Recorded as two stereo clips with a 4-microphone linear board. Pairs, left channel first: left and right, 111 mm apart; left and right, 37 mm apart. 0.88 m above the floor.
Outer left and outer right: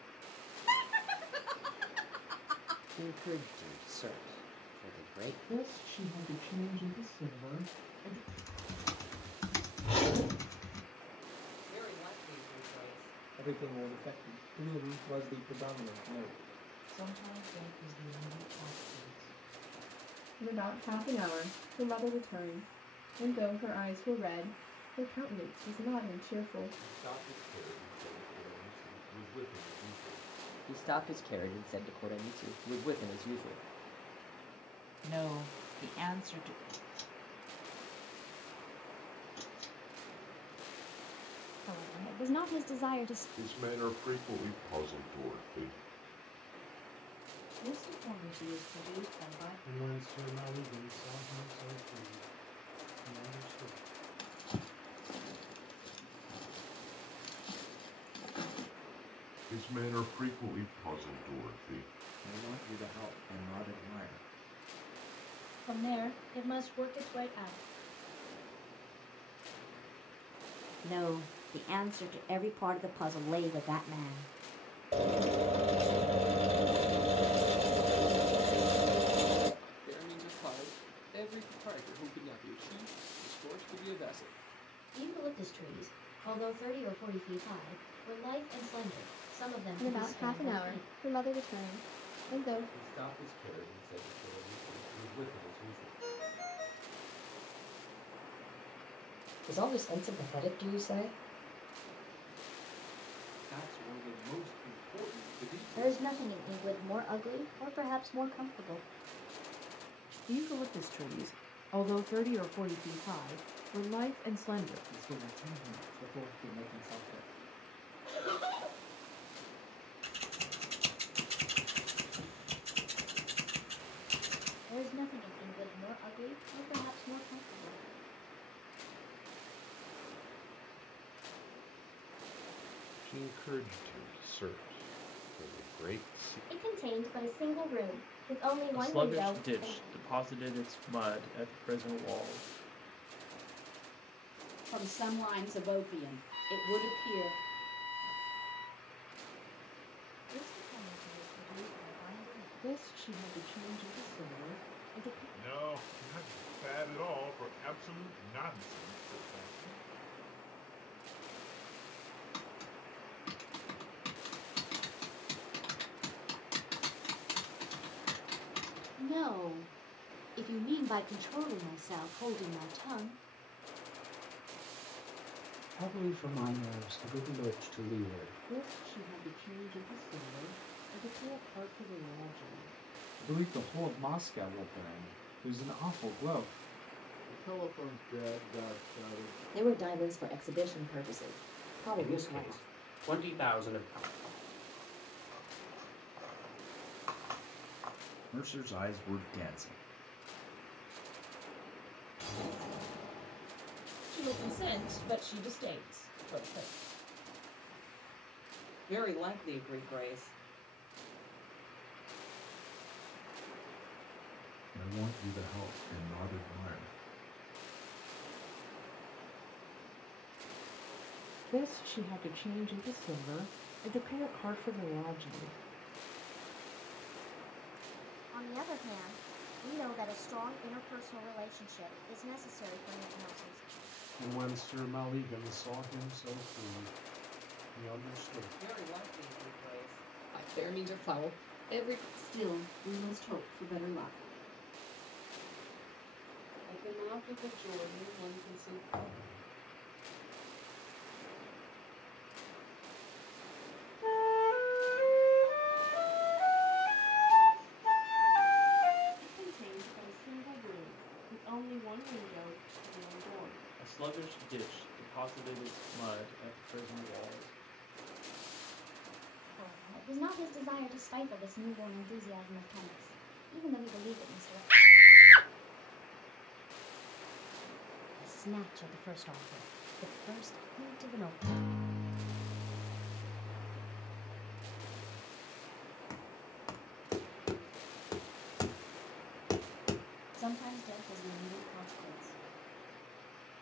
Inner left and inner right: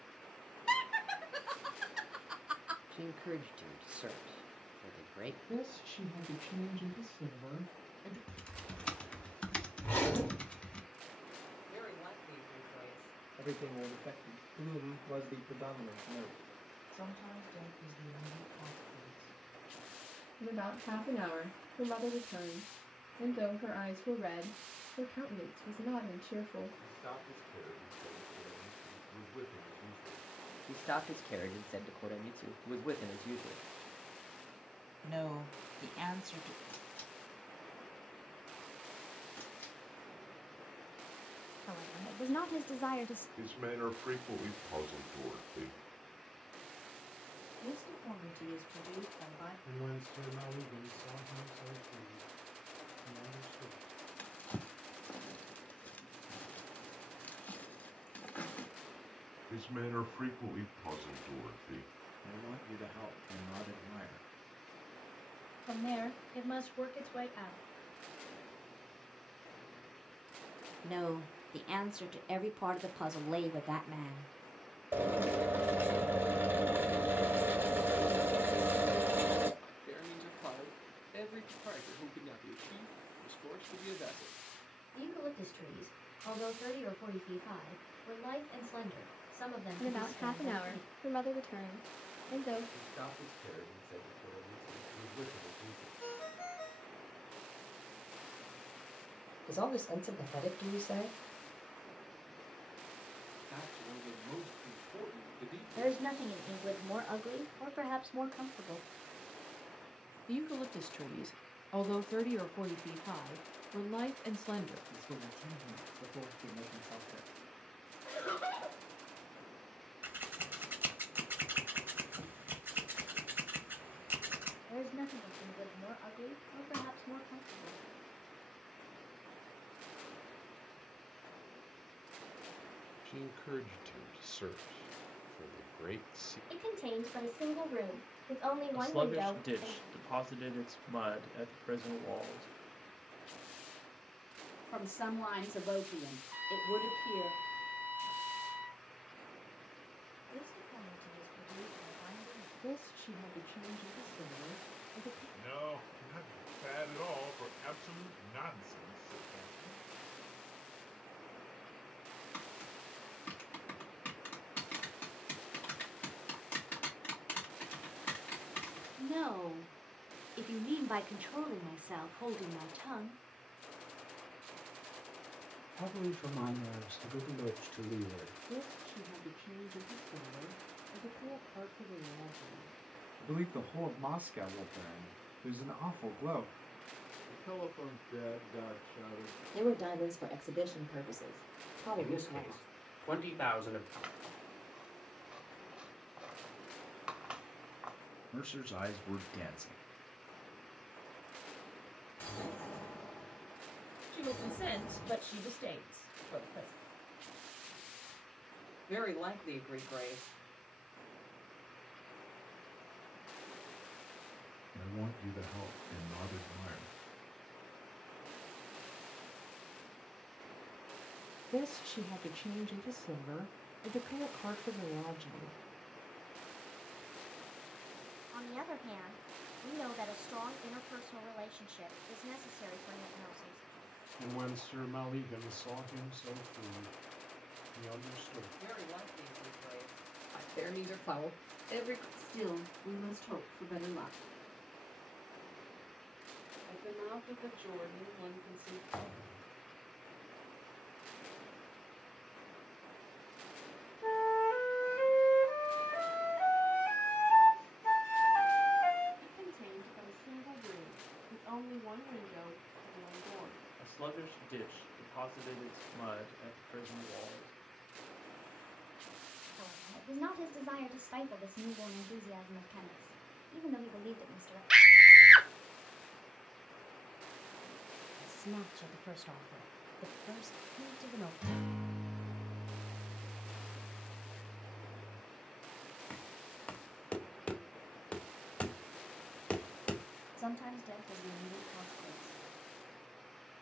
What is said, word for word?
She encouraged you, sir. For to break this, she had to change into silver. And very likely because everything was affected. Green was the predominant note. Sometimes that is the immediate consequence. In about half an hour, her mother returned, and though her eyes were red, her countenance was not uncheerful. He stopped his carriage and said to Koremitsu, who was with him as usual. No, the answer to... However, it was not his desire to... His manner frequently puzzled Dorothy. Mister Koremitsu was produced by Bart. And when Sir Maligan saw him so pleased, he understood. His manner frequently puzzled Dorothy. I want you to help and not admire. From there, it must work its way out. No, the answer to every part of the puzzle lay with that man. Bearings replied, every proprietor who could not be a chief was forced to be a vessel. The eucalyptus trees, although thirty or forty feet high, were light and slender. Some of them in about half an hour, her mother returned, and though he stopped his carriage and said to Koremitsu, who was with him as usual. Is all this unsympathetic, do you say? That's one of the most important of the details. There is nothing in England more ugly, or perhaps more comfortable. The eucalyptus trees, although thirty or forty feet high, were lithe and slender. This was a hindrance before he could make himself heard. There is nothing in England more ugly, or perhaps more comfortable. She encouraged him to search for the great secret. It contained but a single room, with only a one sluggish window. A sluggish ditch deposited its mud at the prison walls. From some lines of opium, it would appear. This she had to change into silver. And to... No, not bad at all for absolute nonsense, Sebastian. No, if you mean by controlling myself, holding my tongue. Probably for my nerves, a good lurch to leeward. This she had to change into silver, and to pull apart for the lodging. I believe the whole of Moscow will burn. There's an awful glow. The telephone's dead, got shouted. They were diamonds for exhibition purposes. Probably in this case, twenty thousand of Mercer's eyes were dancing. She will consent, but she disdains. Protest. Very likely, agreed Grace. I want you to help and not admire. This she had to change into silver and to pay a card for the lodging. On the other hand, we know that a strong interpersonal relationship is necessary for hypnosis. And when Sir Maligan saw him so free, he understood. Very likely, agreed Grace. By fair means or foul, every still we must hope for better luck. At the mouth of the Jordan, one can see. It contained but a single room, with only one window and one door. A sluggish ditch deposited its mud at the prison walls. However, it was not his desire to stifle this newborn enthusiasm of chemics, even though he believed it must. A snatch of the first offer, the first hint of an opening. Sometimes death is the immediate consequence.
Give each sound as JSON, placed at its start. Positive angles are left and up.
{"t": 0.7, "sound": "laughter", "side_deg": 25, "distance_m": 1.2}
{"t": 2.9, "sound": "a man speaking", "side_deg": -30, "distance_m": 0.5}
{"t": 5.5, "sound": "a woman speaking", "side_deg": 15, "distance_m": 1.9}
{"t": 8.3, "sound": "typing on a keyboard", "side_deg": 30, "distance_m": 0.6}
{"t": 9.8, "sound": "a zipper", "side_deg": 70, "distance_m": 2.5}
{"t": 11.7, "sound": "a woman speaking", "side_deg": 70, "distance_m": 2.5}
{"t": 13.4, "sound": "a man speaking", "side_deg": -40, "distance_m": 1.1}
{"t": 16.9, "sound": "a woman speaking", "side_deg": 70, "distance_m": 2.5}
{"t": 20.4, "sound": "a woman speaking", "side_deg": 20, "distance_m": 1.3}
{"t": 26.8, "sound": "a man speaking", "side_deg": 70, "distance_m": 2.0}
{"t": 30.7, "sound": "a man speaking", "side_deg": 40, "distance_m": 0.8}
{"t": 35.0, "sound": "a woman speaking", "side_deg": -10, "distance_m": 0.6}
{"t": 36.7, "sound": "a camera shutter", "side_deg": 70, "distance_m": 2.0}
{"t": 41.7, "sound": "a woman speaking", "side_deg": 60, "distance_m": 0.6}
{"t": 43.4, "sound": "a man speaking", "side_deg": -45, "distance_m": 1.3}
{"t": 47.6, "sound": "a woman speaking", "side_deg": 70, "distance_m": 2.5}
{"t": 49.6, "sound": "a man speaking", "side_deg": 55, "distance_m": 1.1}
{"t": 54.2, "sound": "a drawer", "side_deg": 50, "distance_m": 0.6}
{"t": 59.5, "sound": "a man speaking", "side_deg": -10, "distance_m": 2.5}
{"t": 62.2, "sound": "a man speaking", "side_deg": -20, "distance_m": 0.6}
{"t": 65.7, "sound": "a woman speaking", "side_deg": 40, "distance_m": 1.1}
{"t": 70.8, "sound": "a woman speaking", "side_deg": -20, "distance_m": 0.6}
{"t": 74.9, "sound": "a drill", "side_deg": -75, "distance_m": 1.1}
{"t": 79.6, "sound": "a man speaking", "side_deg": 40, "distance_m": 0.8}
{"t": 85.0, "sound": "a woman speaking", "side_deg": 60, "distance_m": 2.0}
{"t": 89.8, "sound": "a woman speaking", "side_deg": 35, "distance_m": 0.7}
{"t": 92.7, "sound": "a man speaking", "side_deg": 70, "distance_m": 2.5}
{"t": 96.0, "sound": "a ringtone", "side_deg": 85, "distance_m": 1.8}
{"t": 99.5, "sound": "a man speaking", "side_deg": 50, "distance_m": 1.3}
{"t": 103.5, "sound": "a man speaking", "side_deg": 5, "distance_m": 1.7}
{"t": 105.8, "sound": "a woman speaking", "side_deg": -30, "distance_m": 0.8}
{"t": 110.3, "sound": "a woman speaking", "side_deg": 20, "distance_m": 0.6}
{"t": 114.9, "sound": "a man speaking", "side_deg": -25, "distance_m": 1.2}
{"t": 118.0, "sound": "laughter", "side_deg": 60, "distance_m": 1.5}
{"t": 120.0, "sound": "scissors", "side_deg": -70, "distance_m": 0.7}
{"t": 124.7, "sound": "a woman speaking", "side_deg": 60, "distance_m": 1.3}
{"t": 126.7, "sound": "a snare drum", "side_deg": 65, "distance_m": 2.5}
{"t": 133.1, "sound": "a man speaking", "side_deg": 15, "distance_m": 0.5}
{"t": 136.5, "sound": "a woman speaking", "side_deg": -15, "distance_m": 1.8}
{"t": 138.7, "sound": "a man speaking", "side_deg": 0, "distance_m": 0.6}
{"t": 144.7, "sound": "a woman speaking", "side_deg": 75, "distance_m": 1.4}
{"t": 146.3, "sound": "a trumpet", "side_deg": -65, "distance_m": 1.1}
{"t": 150.3, "sound": "a woman speaking", "side_deg": 55, "distance_m": 2.0}
{"t": 152.6, "sound": "a woman speaking", "side_deg": 60, "distance_m": 1.1}
{"t": 155.4, "sound": "a man speaking", "side_deg": 10, "distance_m": 0.9}
{"t": 162.3, "sound": "tapping", "side_deg": 60, "distance_m": 1.9}
{"t": 169.0, "sound": "a woman speaking", "side_deg": -40, "distance_m": 0.8}
{"t": 175.8, "sound": "a woman speaking", "side_deg": 45, "distance_m": 1.5}
{"t": 178.5, "sound": "a woman speaking", "side_deg": -30, "distance_m": 1.1}
{"t": 183.2, "sound": "a man speaking", "side_deg": -45, "distance_m": 1.1}
{"t": 187.3, "sound": "a man speaking", "side_deg": 45, "distance_m": 0.7}
{"t": 189.5, "sound": "a woman speaking", "side_deg": 0, "distance_m": 1.6}
{"t": 192.0, "sound": "a man speaking", "side_deg": 65, "distance_m": 2.0}
{"t": 193.9, "sound": "scissors", "side_deg": -25, "distance_m": 0.5}
{"t": 198.3, "sound": "a man speaking", "side_deg": 25, "distance_m": 0.9}
{"t": 202.2, "sound": "an explosion", "side_deg": 75, "distance_m": 2.0}
{"t": 204.1, "sound": "a woman speaking", "side_deg": 50, "distance_m": 2.0}
{"t": 208.9, "sound": "a woman speaking", "side_deg": 65, "distance_m": 1.9}
{"t": 214.7, "sound": "a man speaking", "side_deg": 40, "distance_m": 1.5}
{"t": 221.5, "sound": "a woman speaking", "side_deg": 15, "distance_m": 0.9}
{"t": 228.3, "sound": "a woman speaking", "side_deg": -30, "distance_m": 0.7}
{"t": 234.2, "sound": "a man speaking", "side_deg": 30, "distance_m": 1.2}
{"t": 238.6, "sound": "a woman speaking", "side_deg": 55, "distance_m": 1.5}
{"t": 240.3, "sound": "a man speaking", "side_deg": 65, "distance_m": 1.3}
{"t": 242.2, "sound": "a woman speaking", "side_deg": 60, "distance_m": 2.0}
{"t": 246.7, "sound": "a woman speaking", "side_deg": -45, "distance_m": 1.3}
{"t": 248.9, "sound": "a thud", "side_deg": 45, "distance_m": 0.7}
{"t": 254.0, "sound": "a flute", "side_deg": 85, "distance_m": 2.0}
{"t": 259.2, "sound": "a woman speaking", "side_deg": -65, "distance_m": 1.4}
{"t": 263.8, "sound": "a man speaking", "side_deg": 60, "distance_m": 1.1}
{"t": 269.6, "sound": "a woman speaking", "side_deg": -35, "distance_m": 1.4}
{"t": 274.7, "sound": "a scream", "side_deg": -15, "distance_m": 0.6}
{"t": 278.2, "sound": "a woman speaking", "side_deg": 0, "distance_m": 0.8}
{"t": 281.4, "sound": "a guitar", "side_deg": -25, "distance_m": 1.5}
{"t": 286.1, "sound": "knocking", "side_deg": 35, "distance_m": 0.5}
{"t": 290.4, "sound": "a woman speaking", "side_deg": 70, "distance_m": 1.1}